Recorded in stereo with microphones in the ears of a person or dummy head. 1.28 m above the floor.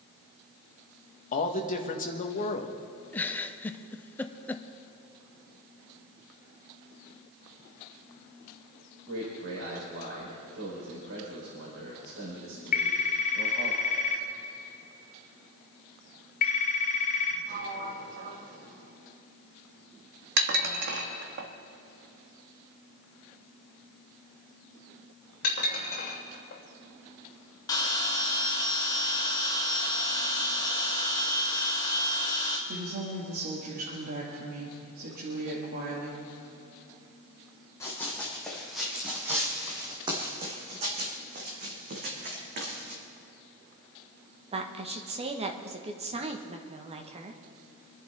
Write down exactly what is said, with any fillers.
All the difference in the world. Great gray eyes wide, filled with incredulous wonder, stemmed this mood. Go home. It is only the soldiers come back for me, said Juliet quietly. But I should say that is a good sign from a girl like her.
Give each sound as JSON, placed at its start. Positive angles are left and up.
{"t": 1.3, "sound": "a man speaking", "side_deg": 45, "distance_m": 1.4}
{"t": 3.1, "sound": "a giggle", "side_deg": 5, "distance_m": 0.6}
{"t": 9.1, "sound": "a man speaking", "side_deg": -85, "distance_m": 4.0}
{"t": 12.7, "sound": "a phone ringing", "side_deg": 50, "distance_m": 1.3}
{"t": 17.5, "sound": "a sliding door", "side_deg": -60, "distance_m": 2.5}
{"t": 20.4, "sound": "dishes clattering", "side_deg": -60, "distance_m": 1.4}
{"t": 25.4, "sound": "dishes clattering", "side_deg": 60, "distance_m": 3.0}
{"t": 27.7, "sound": "a bell", "side_deg": 30, "distance_m": 1.6}
{"t": 32.7, "sound": "a woman speaking", "side_deg": -45, "distance_m": 2.5}
{"t": 37.8, "sound": "running footsteps", "side_deg": 20, "distance_m": 3.5}
{"t": 44.5, "sound": "a woman speaking", "side_deg": -25, "distance_m": 1.4}